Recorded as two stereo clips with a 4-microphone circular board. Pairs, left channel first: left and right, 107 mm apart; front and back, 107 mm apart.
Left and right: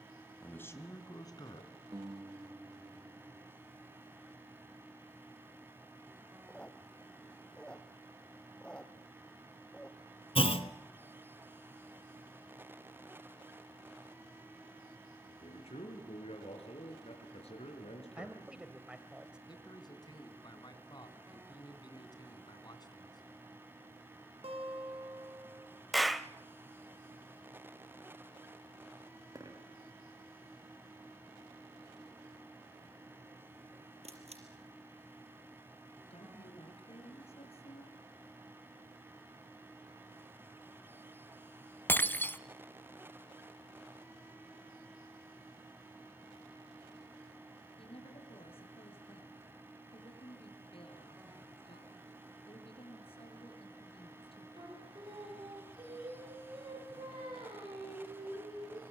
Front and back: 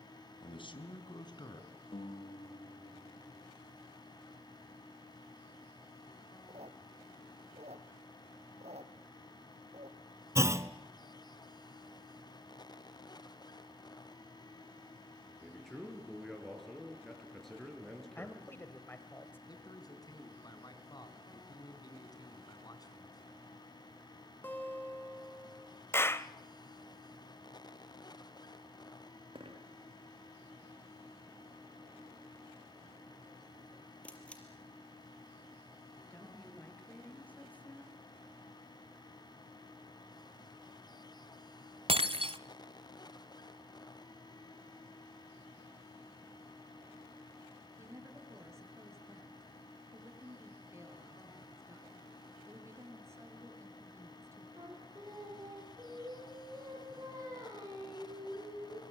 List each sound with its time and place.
0.4 s a man speaking: 15° left, 2.5 m; by 1.7 s 45° left, 4 m
1.9 s a guitar: 35° right, 2.5 m
6.5 s a squeak: 170° left, 1.5 m
10.3 s a clunk: 115° left, 1.1 m
15.3 s a man speaking: 85° left, 4 m
18.1 s a man speaking: 25° right, 1.6 m
19.5 s a man speaking: 45° left, 3 m
24.4 s a guitar: 70° right, 2.5 m
25.9 s a clap: straight ahead, 1.0 m
29.4 s a dropped coin: 150° right, 2.5 m
34.0 s a camera shutter: 80° right, 5 m
36.1 s a woman speaking: 75° left, 5 m
41.9 s breaking glass: 160° left, 1.1 m
47.8 s a woman speaking: 115° left, 6 m
54.5 s singing: 125° right, 8 m